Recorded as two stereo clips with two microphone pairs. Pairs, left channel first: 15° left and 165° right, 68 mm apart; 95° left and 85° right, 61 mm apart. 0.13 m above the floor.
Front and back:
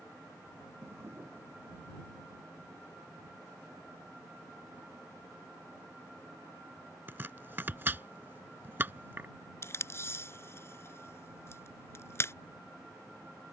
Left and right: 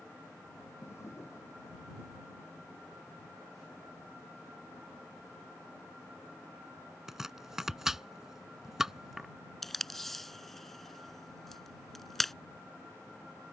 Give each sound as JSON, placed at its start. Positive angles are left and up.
{"t": 0.8, "sound": "a drawer", "azimuth_deg": 140}
{"t": 7.1, "sound": "chopping", "azimuth_deg": -155}
{"t": 9.6, "sound": "tape being pulled", "azimuth_deg": 15}